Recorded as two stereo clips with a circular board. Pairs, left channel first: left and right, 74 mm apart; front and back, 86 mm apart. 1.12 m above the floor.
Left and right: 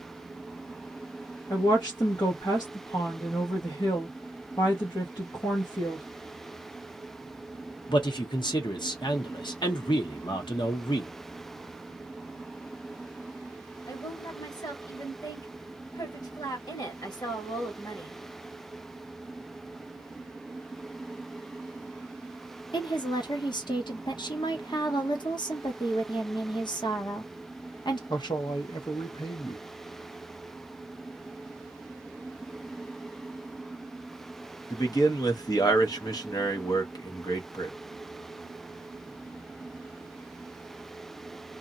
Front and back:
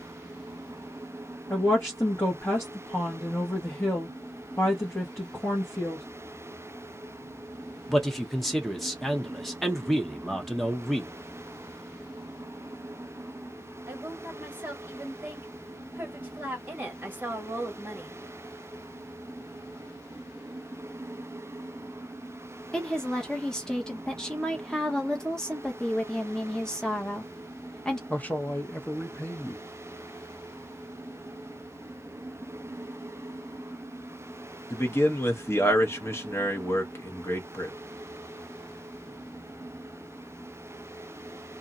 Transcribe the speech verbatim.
I watched them go past the pond and over the hill, by the drifted cornfield. But if you consider it scandalous, and really, Martineau, really... I won't have myself even think perfect flat in it. I saw a roll of money. In his letter he stated that she might have a little sympathy with him in his sorrow, and... How shall I ever repay you? To begin with the Irish missionary work in Great Britain.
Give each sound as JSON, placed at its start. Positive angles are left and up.
{"t": 1.5, "sound": "a woman speaking", "azimuth_deg": 60, "distance_m": 1.2}
{"t": 7.9, "sound": "a man speaking", "azimuth_deg": 90, "distance_m": 0.7}
{"t": 13.9, "sound": "a woman speaking", "azimuth_deg": 115, "distance_m": 1.4}
{"t": 16.7, "sound": "a woman speaking", "azimuth_deg": 115, "distance_m": 1.5}
{"t": 22.7, "sound": "a woman speaking", "azimuth_deg": 80, "distance_m": 1.0}
{"t": 28.1, "sound": "a man speaking", "azimuth_deg": 70, "distance_m": 0.9}
{"t": 34.7, "sound": "a man speaking", "azimuth_deg": 60, "distance_m": 1.0}